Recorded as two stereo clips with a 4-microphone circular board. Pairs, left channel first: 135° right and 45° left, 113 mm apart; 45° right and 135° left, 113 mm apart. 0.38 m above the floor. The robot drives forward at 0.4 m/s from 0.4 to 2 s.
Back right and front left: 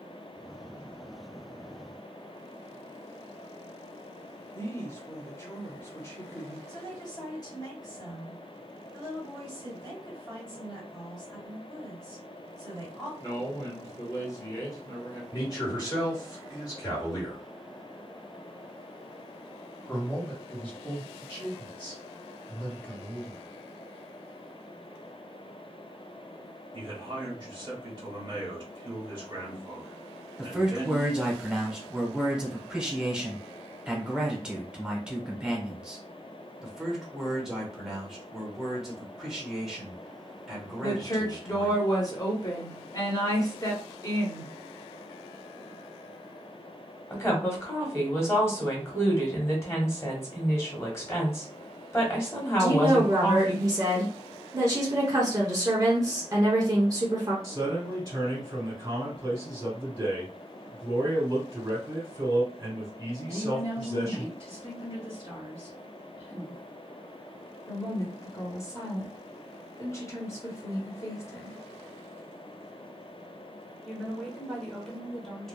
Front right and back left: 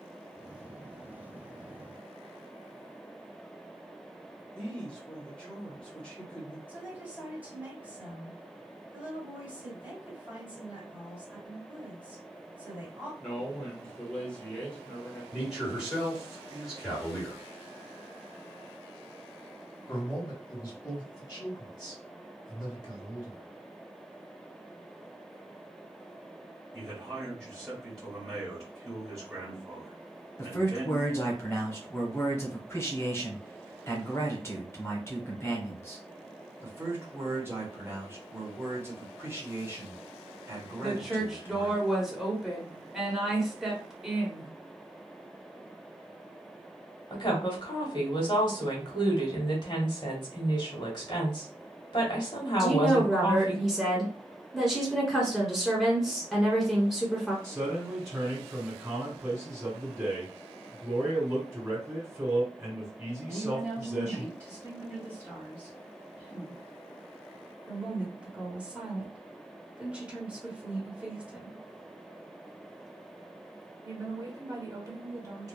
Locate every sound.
4.5 s a woman speaking: 115° right, 1.0 m
6.7 s a woman speaking: 160° right, 1.7 m
13.2 s a man speaking: 120° right, 1.1 m
15.3 s a man speaking: 145° right, 1.6 m
19.9 s a man speaking: 70° right, 1.4 m
26.7 s a man speaking: 70° left, 1.3 m
30.4 s a man speaking: 30° right, 0.8 m
36.6 s a man speaking: 125° left, 1.0 m
40.8 s a woman speaking: 140° right, 0.9 m
47.1 s a woman speaking: 75° right, 1.2 m
52.6 s a woman speaking: 55° left, 1.2 m
57.4 s a man speaking: 85° left, 1.8 m
63.3 s a woman speaking: 120° right, 1.5 m
67.7 s a woman speaking: 160° right, 0.9 m
73.8 s a woman speaking: 140° left, 0.9 m